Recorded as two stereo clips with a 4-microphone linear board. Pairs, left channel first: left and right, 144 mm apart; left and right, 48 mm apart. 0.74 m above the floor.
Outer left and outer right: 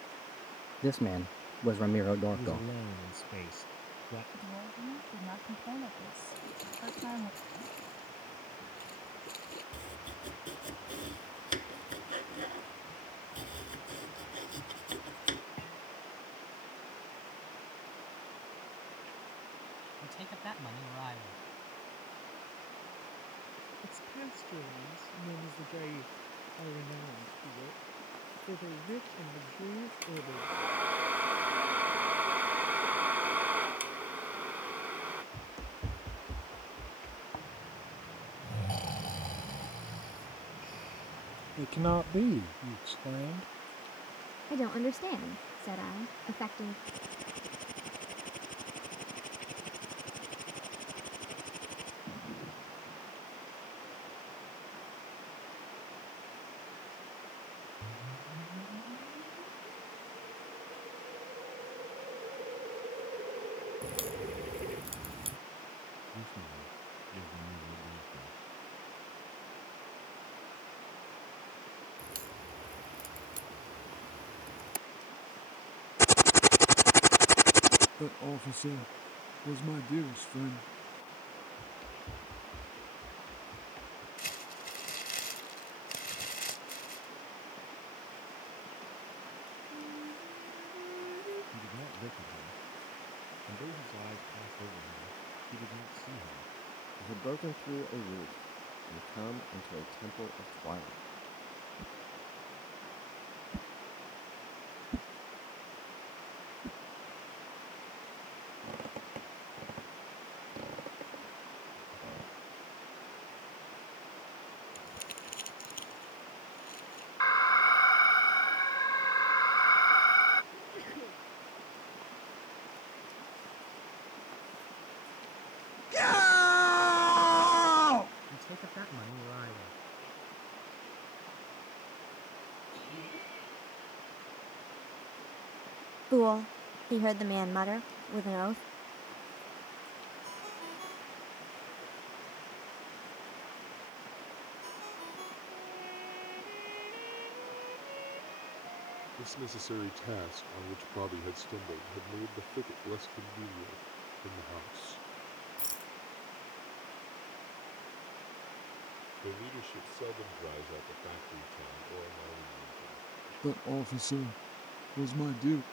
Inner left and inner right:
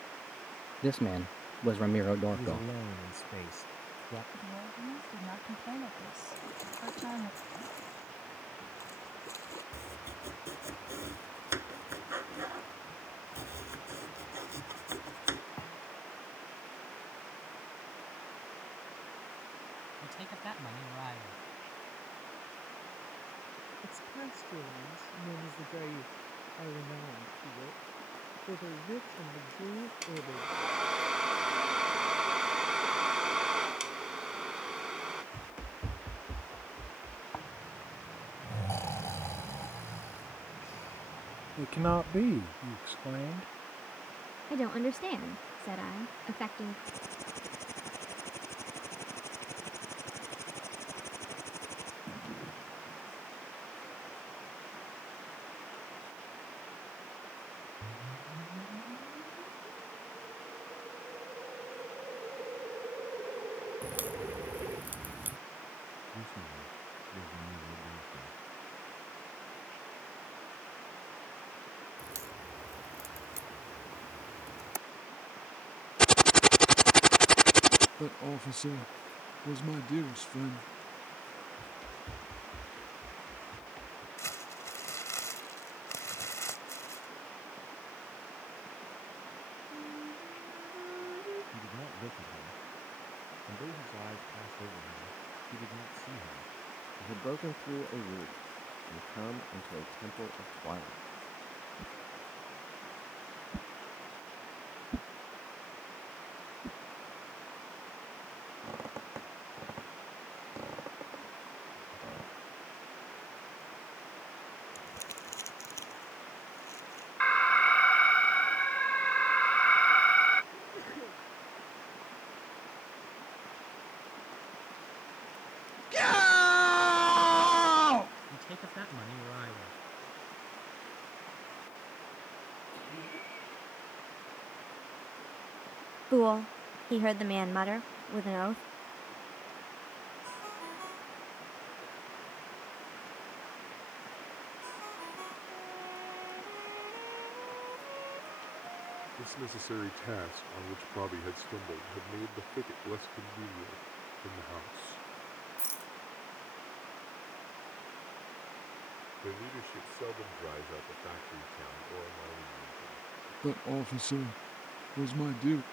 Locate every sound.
0.8 s a man speaking: 20° left (ahead or behind)
2.3 s a man speaking: 80° left
4.3 s a woman speaking: 15° right (ahead or behind)
6.3 s a splash: 85° left
9.7 s chopping: 65° right (ahead or behind)
15.6 s a thud: 65° left (ahead or behind)
20.0 s a man speaking: centre (ahead or behind)
23.8 s a woman speaking: 80° left
30.0 s a hair dryer: 10° right (ahead or behind)
35.3 s running footsteps: 10° right (ahead or behind); by 37.2 s 70° right (ahead or behind)
37.3 s snoring: 70° left (ahead or behind)
41.6 s a man speaking: 40° right (ahead or behind)
44.5 s a woman speaking: 20° left (ahead or behind)
46.9 s typing on a keyboard: 65° left (ahead or behind)
52.1 s a drawer: 55° left (ahead or behind)
57.8 s a whoosh: 75° right (ahead or behind)
63.8 s a crack: 40° right (ahead or behind)
66.1 s a man speaking: 75° right (ahead or behind)
72.0 s a crack: 75° right (ahead or behind)
76.0 s typing on a keyboard: 20° left (ahead or behind)
78.0 s a man speaking: 15° left (ahead or behind)
81.6 s running footsteps: 5° left (ahead or behind); by 84.1 s 10° left (ahead or behind)
84.2 s crumpling: 85° left
89.7 s a flute: 65° right (ahead or behind)
91.5 s a man speaking: 70° right (ahead or behind)
97.0 s a man speaking: 30° left (ahead or behind)
101.8 s a whoosh: 45° right (ahead or behind)
108.6 s a squeak: 70° right (ahead or behind)
114.8 s crumpling: 75° left (ahead or behind)
117.2 s an alarm: 25° left (ahead or behind)
120.5 s a sneeze: 70° left (ahead or behind)
125.9 s a scream: 20° left (ahead or behind)
128.3 s a man speaking: 20° right (ahead or behind)
132.7 s laughter: 45° left (ahead or behind)
136.1 s a woman speaking: 25° right (ahead or behind)
140.2 s a ringtone: 50° right (ahead or behind)
145.5 s a trumpet: 85° right
149.2 s a man speaking: 45° right (ahead or behind)
155.6 s a rattle: 65° left (ahead or behind)
159.2 s a man speaking: 55° right (ahead or behind)
163.4 s a man speaking: 25° left (ahead or behind)